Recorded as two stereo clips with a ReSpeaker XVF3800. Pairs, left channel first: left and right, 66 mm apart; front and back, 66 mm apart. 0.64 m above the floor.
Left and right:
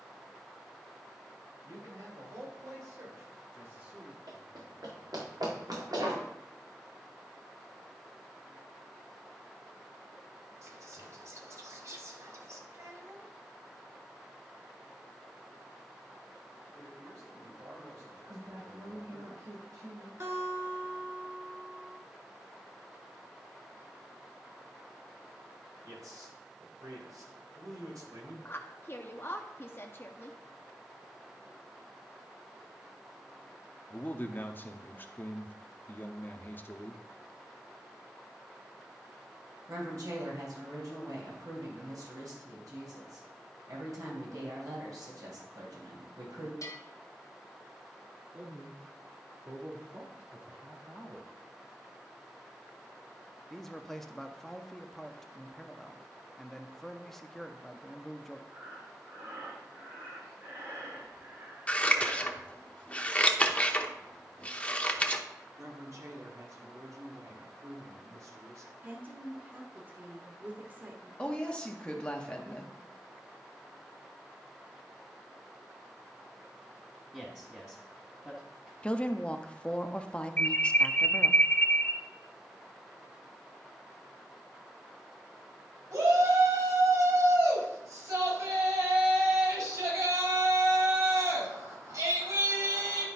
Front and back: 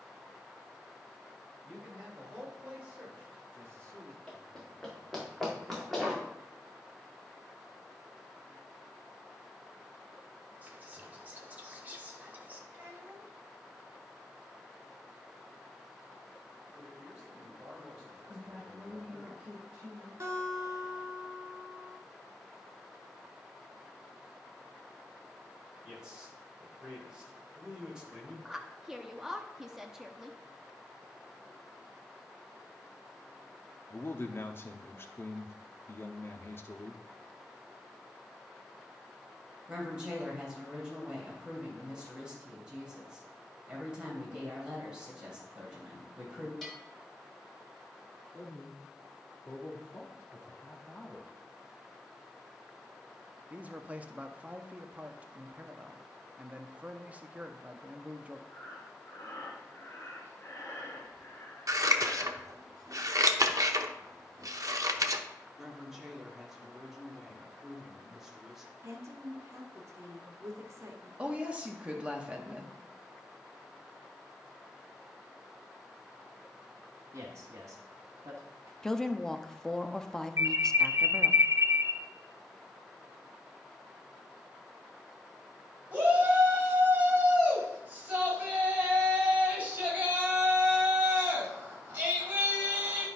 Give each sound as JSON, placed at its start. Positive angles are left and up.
{"t": 1.6, "sound": "a man speaking", "azimuth_deg": -105, "distance_m": 4.5}
{"t": 4.3, "sound": "running footsteps", "azimuth_deg": -85, "distance_m": 3.5}
{"t": 10.6, "sound": "whispering", "azimuth_deg": -120, "distance_m": 1.4}
{"t": 12.7, "sound": "a child speaking", "azimuth_deg": -120, "distance_m": 3.5}
{"t": 16.7, "sound": "a man speaking", "azimuth_deg": -110, "distance_m": 3.5}
{"t": 18.3, "sound": "a woman speaking", "azimuth_deg": -110, "distance_m": 1.9}
{"t": 20.2, "sound": "a guitar", "azimuth_deg": -130, "distance_m": 2.5}
{"t": 25.8, "sound": "a man speaking", "azimuth_deg": -100, "distance_m": 3.5}
{"t": 28.4, "sound": "a woman speaking", "azimuth_deg": 105, "distance_m": 0.6}
{"t": 33.9, "sound": "a man speaking", "azimuth_deg": 40, "distance_m": 0.8}
{"t": 39.7, "sound": "a woman speaking", "azimuth_deg": -105, "distance_m": 3.0}
{"t": 46.6, "sound": "a bell", "azimuth_deg": 85, "distance_m": 2.0}
{"t": 48.3, "sound": "a man speaking", "azimuth_deg": -50, "distance_m": 1.4}
{"t": 53.5, "sound": "a man speaking", "azimuth_deg": 165, "distance_m": 0.6}
{"t": 58.5, "sound": "breathing", "azimuth_deg": -45, "distance_m": 2.5}
{"t": 61.7, "sound": "scissors", "azimuth_deg": 155, "distance_m": 0.7}
{"t": 65.6, "sound": "a woman speaking", "azimuth_deg": -95, "distance_m": 1.7}
{"t": 68.8, "sound": "a woman speaking", "azimuth_deg": -145, "distance_m": 1.5}
{"t": 71.2, "sound": "a woman speaking", "azimuth_deg": 140, "distance_m": 1.1}
{"t": 77.1, "sound": "a man speaking", "azimuth_deg": -160, "distance_m": 1.2}
{"t": 78.8, "sound": "a woman speaking", "azimuth_deg": 65, "distance_m": 0.5}
{"t": 80.4, "sound": "an alarm", "azimuth_deg": 150, "distance_m": 0.6}
{"t": 85.9, "sound": "a shout", "azimuth_deg": -115, "distance_m": 4.0}